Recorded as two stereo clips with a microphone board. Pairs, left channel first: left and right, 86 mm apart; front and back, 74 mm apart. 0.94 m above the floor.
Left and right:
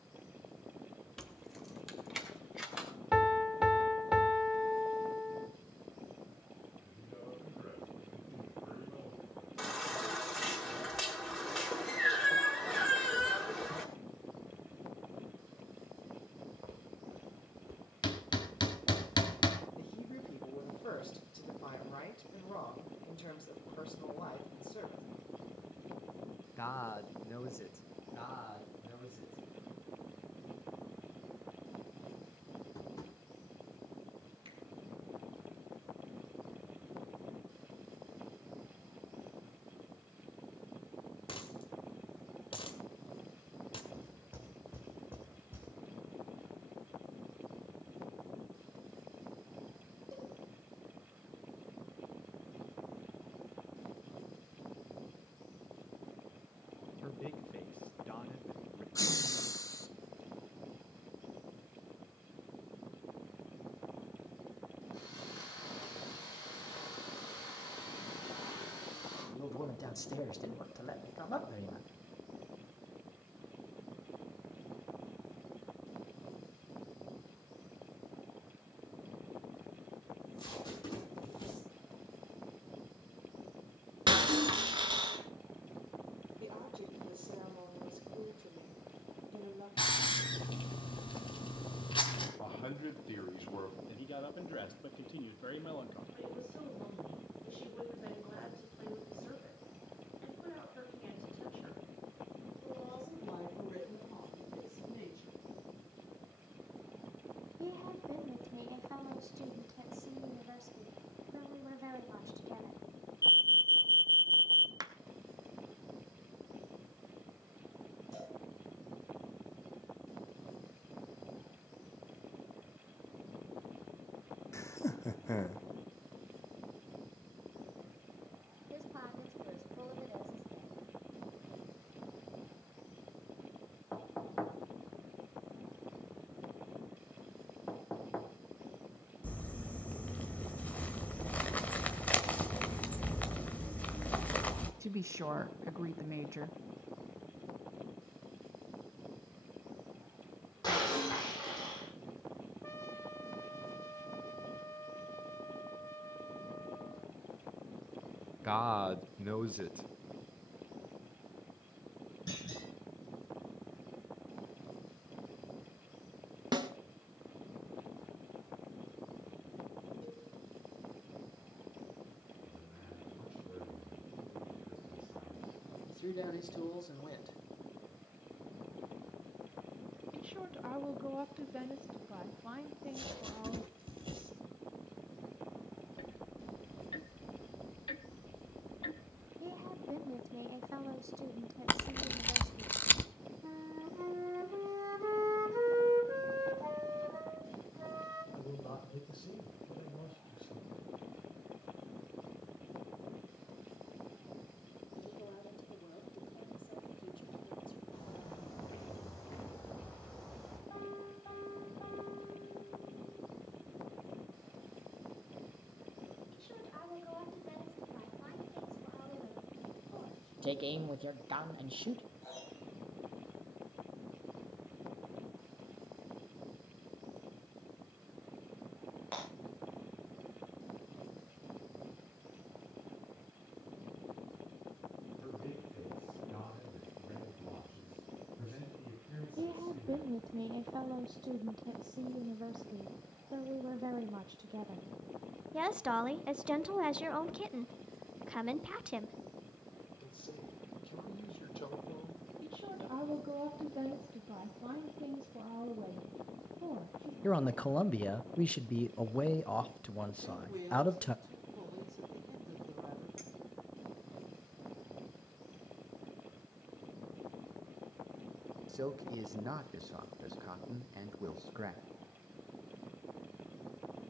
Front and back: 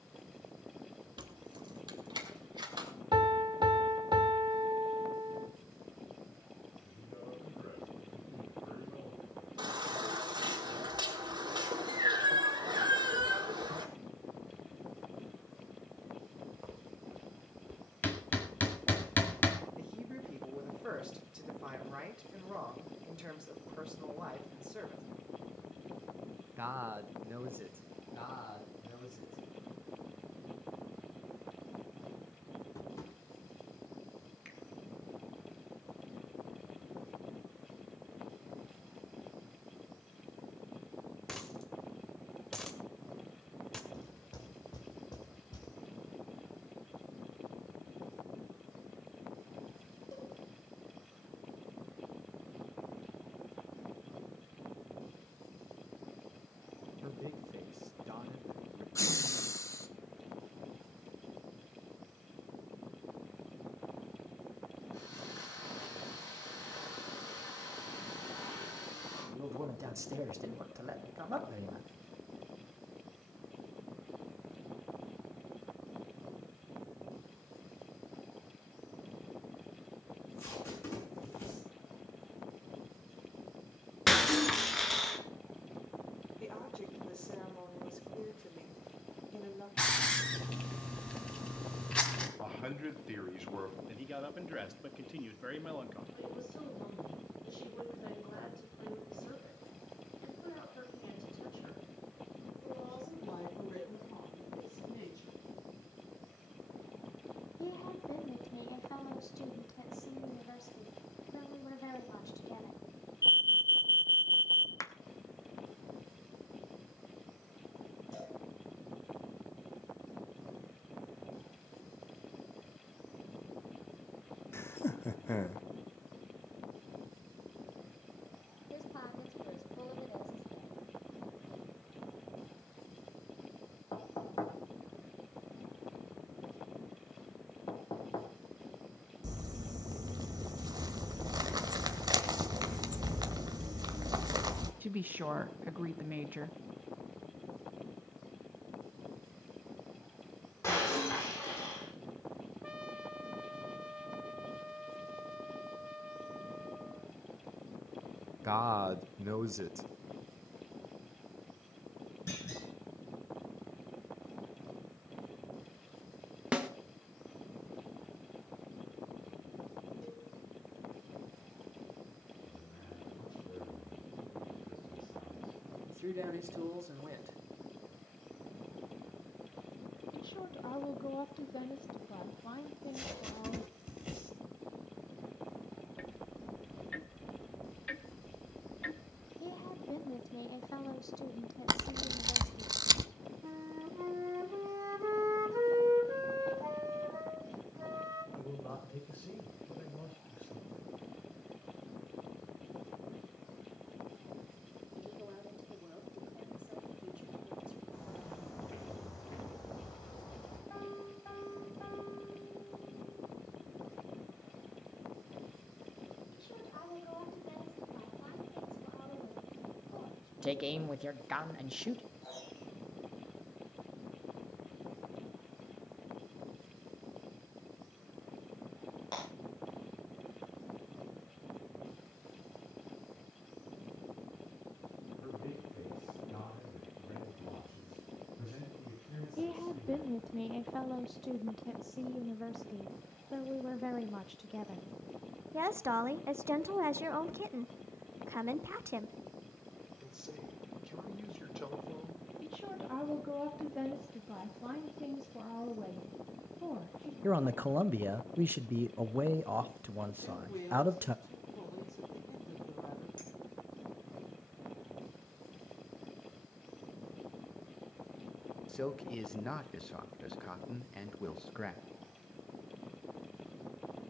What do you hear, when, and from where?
1.2 s keys jangling: 175° left, 1.2 m; by 2.9 s 175° right, 3 m
3.1 s a piano: 170° right, 1.6 m
6.8 s a man speaking: 20° left, 7 m
9.6 s a baby crying: straight behind, 3.5 m
16.5 s footsteps: 115° right, 1.9 m; by 17.8 s 130° right, 1.3 m
18.0 s hammering: 65° left, 2 m
19.8 s a man speaking: 100° left, 2.5 m
26.6 s a man speaking: 135° left, 1.0 m
28.1 s a man speaking: 20° left, 5.5 m
32.8 s tapping: 40° left, 1.7 m
34.5 s a finger snap: 95° right, 4 m
41.3 s a dropped coin: 80° left, 1.9 m
43.9 s knocking: 25° right, 3 m
50.1 s a cowbell: 40° right, 5.5 m
57.0 s a man speaking: 160° left, 1.1 m
59.0 s laughter: 45° left, 1.0 m
64.9 s sawing: 45° left, 8 m
69.3 s a man speaking: 135° left, 1.7 m
80.1 s tape being pulled: 50° left, 6.5 m
84.1 s breaking glass: 90° right, 1.8 m
86.4 s a woman speaking: 80° right, 4 m
89.8 s a hiss: 75° left, 2 m
92.4 s a man speaking: 95° left, 2.5 m
93.9 s a man speaking: 95° left, 1.4 m
96.1 s a woman speaking: 15° left, 6.5 m
102.6 s a woman speaking: 35° left, 9 m
107.6 s a woman speaking: 40° right, 2.5 m
113.2 s an alarm: 130° left, 1.0 m
114.8 s a clap: 50° right, 0.8 m
118.1 s a cowbell: 40° left, 8.5 m
124.5 s laughter: 45° left, 0.6 m
128.7 s a woman speaking: 35° right, 1.7 m
133.9 s knocking: 10° left, 1.6 m
139.2 s crumpling: 160° left, 1.3 m
144.8 s a woman speaking: 125° right, 1.0 m
150.6 s breaking glass: 50° left, 8.5 m
152.6 s a trumpet: 115° left, 0.9 m
158.4 s a man speaking: 160° right, 0.6 m
162.3 s a clunk: 50° left, 5.5 m
166.5 s a snare drum: 110° right, 1.3 m
170.0 s a cowbell: 90° right, 4 m
172.4 s a man speaking: 5° right, 7 m
175.9 s a man speaking: 130° left, 1.7 m
180.1 s a woman speaking: 15° right, 1.2 m
182.7 s tape being pulled: 100° right, 4 m
186.0 s ticking: 70° left, 0.7 m
189.4 s a woman speaking: 35° right, 0.9 m
191.7 s a camera shutter: 155° left, 0.5 m
193.4 s a flute: 140° right, 1.2 m
198.3 s a man speaking: 65° left, 3.5 m
205.0 s a woman speaking: 105° left, 3 m
207.9 s footsteps: 60° left, 4.5 m; by 210.6 s straight ahead, 3.5 m
210.7 s a piano: 50° left, 8 m
216.3 s a woman speaking: 5° left, 4.5 m
220.4 s a man speaking: 100° right, 1.0 m
222.2 s a piano: 35° left, 6 m
229.1 s breaking glass: 15° left, 7.5 m
235.2 s a man speaking: 20° left, 6.5 m
239.4 s a woman speaking: 95° right, 0.6 m
245.5 s a woman speaking: 160° right, 0.6 m
250.0 s a man speaking: 95° left, 2.5 m
252.4 s a woman speaking: 100° right, 1.6 m
257.2 s a man speaking: 155° left, 0.5 m
260.1 s a man speaking: 40° right, 3 m
263.2 s a clink: 5° left, 3.5 m
268.7 s a man speaking: 80° right, 1.0 m